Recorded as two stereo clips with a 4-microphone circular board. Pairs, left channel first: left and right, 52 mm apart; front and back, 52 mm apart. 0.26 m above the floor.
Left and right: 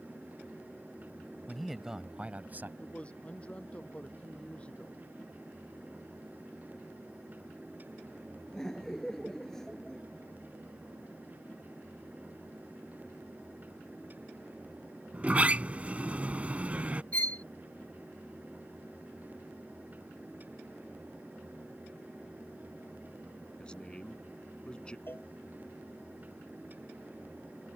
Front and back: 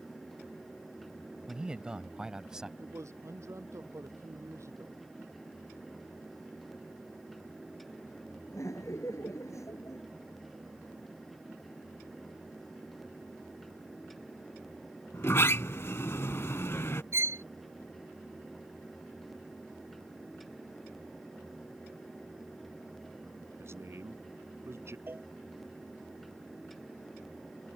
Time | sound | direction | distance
1.5 | a man speaking | 155° left | ?
2.8 | a man speaking | 155° left | ?
8.5 | laughter | 10° left | ?
15.1 | a sliding door | 30° right | ?
17.1 | a violin | 145° left | ?
23.6 | a man speaking | 160° left | ?
25.1 | a cowbell | 135° left | ?